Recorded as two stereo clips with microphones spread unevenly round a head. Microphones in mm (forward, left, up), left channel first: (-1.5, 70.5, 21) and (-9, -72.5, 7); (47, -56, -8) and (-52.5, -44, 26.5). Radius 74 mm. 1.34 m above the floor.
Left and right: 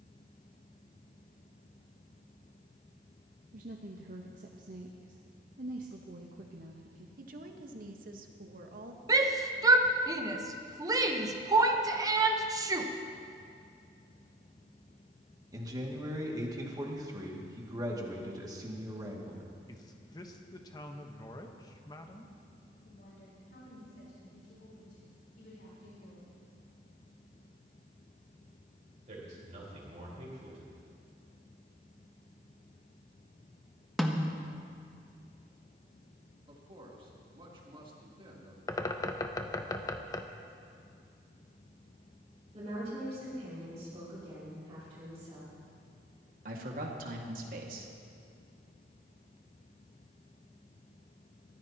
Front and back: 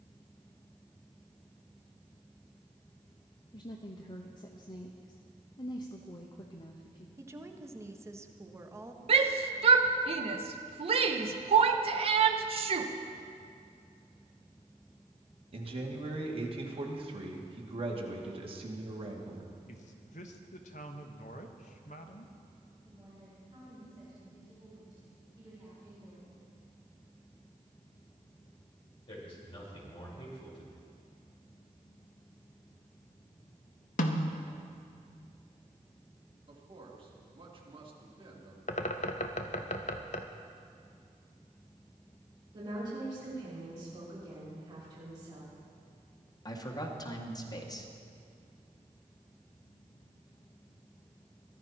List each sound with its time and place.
3.5 s a woman speaking: 55° right, 1.0 m
7.2 s a woman speaking: 125° right, 1.4 m
9.1 s a shout: 160° right, 1.1 m
15.5 s a man speaking: 160° right, 2.5 m
19.7 s a man speaking: 20° left, 1.1 m
22.9 s a woman speaking: 110° left, 4 m
29.1 s a man speaking: 45° right, 4.5 m
34.0 s a snare drum: straight ahead, 0.9 m
36.5 s a man speaking: 150° right, 3 m
38.7 s a bird: 30° left, 0.6 m
42.5 s a woman speaking: 150° right, 6.5 m
46.5 s a man speaking: 60° right, 2 m